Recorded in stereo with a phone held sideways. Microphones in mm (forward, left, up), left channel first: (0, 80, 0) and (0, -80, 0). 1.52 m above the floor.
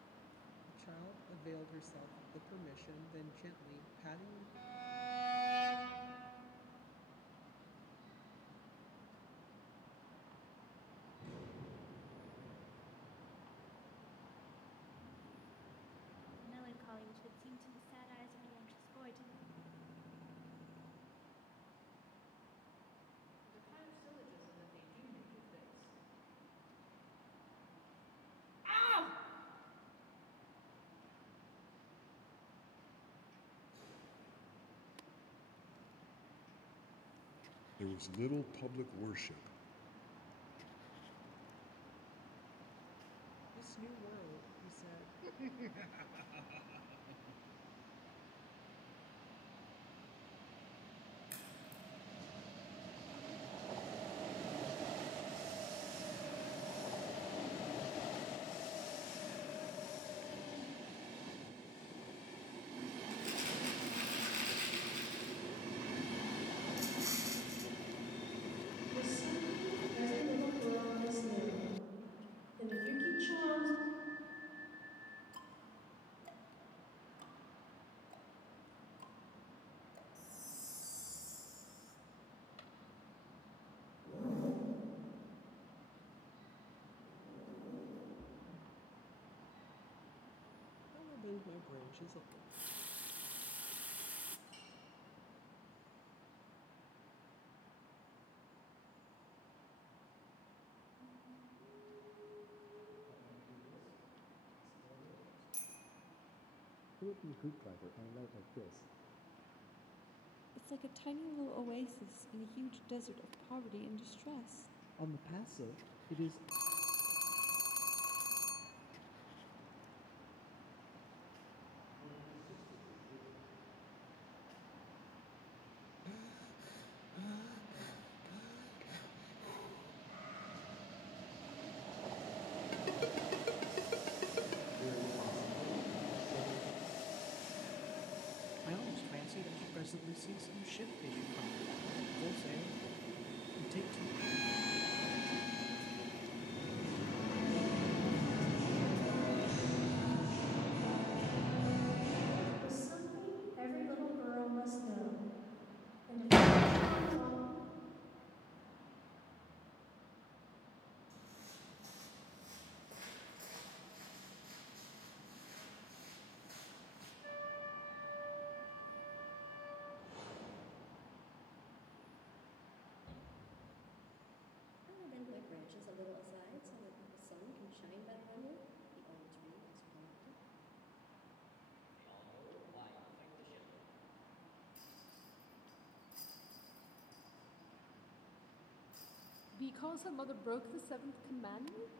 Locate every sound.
0.7 s a woman speaking: 80° left, 1.1 m
4.5 s a violin: 80° right, 4 m
11.2 s a crack: 35° right (ahead or behind), 9.5 m
16.4 s a woman speaking: 5° left (ahead or behind), 2.5 m
19.3 s a gunshot: 55° left (ahead or behind), 7 m
23.4 s a woman speaking: 10° right (ahead or behind), 6.5 m
28.6 s a shout: 45° right (ahead or behind), 1.3 m
33.7 s a gunshot: 40° right (ahead or behind), 9.5 m
37.8 s a man speaking: 75° left (ahead or behind), 0.7 m
43.5 s a woman speaking: 75° left (ahead or behind), 1.0 m
45.2 s laughter: 70° right (ahead or behind), 0.7 m
51.3 s a crack: 85° right, 6 m
63.1 s crumpling: 55° right (ahead or behind), 8.5 m
66.8 s an explosion: 20° right (ahead or behind), 2.0 m
68.9 s a woman speaking: 50° right (ahead or behind), 7 m
72.7 s a bell: 10° right (ahead or behind), 3 m
75.3 s ticking: 60° right (ahead or behind), 2.5 m
80.2 s a chime: 25° right (ahead or behind), 3 m
82.6 s a drawer: 40° left (ahead or behind), 2.0 m
84.0 s a zipper: 20° left (ahead or behind), 8 m
88.2 s a splash: centre (ahead or behind), 0.6 m
90.9 s a woman speaking: 40° left (ahead or behind), 1.3 m
92.3 s a running tap: 10° right (ahead or behind), 0.7 m
94.5 s a clink: 50° right (ahead or behind), 9.5 m
101.0 s singing: 45° right (ahead or behind), 5 m
103.0 s a man speaking: 20° left (ahead or behind), 10 m
105.5 s a bicycle bell: 30° right (ahead or behind), 4 m
107.0 s a man speaking: 25° left (ahead or behind), 0.7 m
110.5 s a woman speaking: 40° left (ahead or behind), 0.8 m
115.0 s a man speaking: 65° left (ahead or behind), 0.6 m
116.5 s a phone ringing: 25° left (ahead or behind), 0.5 m
122.0 s a man speaking: 25° right (ahead or behind), 4.5 m
126.0 s breathing: 75° left (ahead or behind), 1.3 m
130.0 s a cat meowing: 60° right (ahead or behind), 4 m
132.7 s a ringtone: 70° left (ahead or behind), 1.3 m
134.7 s a woman speaking: 25° left (ahead or behind), 6 m
138.6 s a man speaking: centre (ahead or behind), 1.6 m
144.2 s a violin: 15° right (ahead or behind), 6.5 m
146.4 s singing: 40° left (ahead or behind), 9 m
152.6 s a woman speaking: 20° right (ahead or behind), 8 m
156.3 s a door slam: centre (ahead or behind), 0.9 m
161.1 s footsteps: 40° right (ahead or behind), 5.5 m; by 167.1 s 75° right (ahead or behind), 6 m
167.2 s a trumpet: 70° right (ahead or behind), 10 m
169.8 s a whoosh: 40° right (ahead or behind), 6 m
173.1 s a shout: 20° left (ahead or behind), 9.5 m
174.9 s a woman speaking: 60° right (ahead or behind), 2.5 m
181.8 s a man speaking: 60° left (ahead or behind), 7 m
184.8 s a rattle: 10° right (ahead or behind), 8 m
189.5 s a woman speaking: 30° left (ahead or behind), 1.0 m